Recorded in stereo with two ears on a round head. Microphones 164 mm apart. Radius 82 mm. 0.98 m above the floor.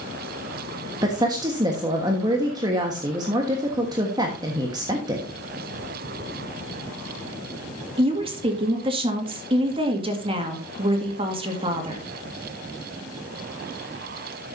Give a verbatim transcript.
But such dismissal of unworthy curiosity was more difficult to effect than he expected. You were speaking of the Champs-Élysées just now, worthy foster father.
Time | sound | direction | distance
1.0 | a woman speaking | 20° right (ahead or behind) | 1.3 m
8.0 | a woman speaking | 30° right (ahead or behind) | 2.0 m